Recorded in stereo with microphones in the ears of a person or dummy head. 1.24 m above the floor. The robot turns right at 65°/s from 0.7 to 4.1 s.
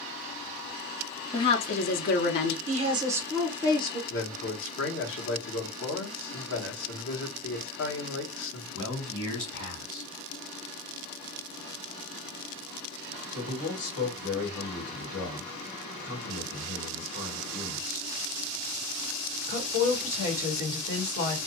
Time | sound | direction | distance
1.3 | a woman speaking | 20° left | 0.6 m
2.7 | a woman speaking | 50° right | 0.7 m
4.1 | a man speaking | 65° left (ahead or behind) | 1.1 m
8.7 | a man speaking | 75° left (ahead or behind) | 1.6 m
13.3 | a man speaking | 85° left | 1.7 m
19.5 | a woman speaking | 50° left (ahead or behind) | 1.2 m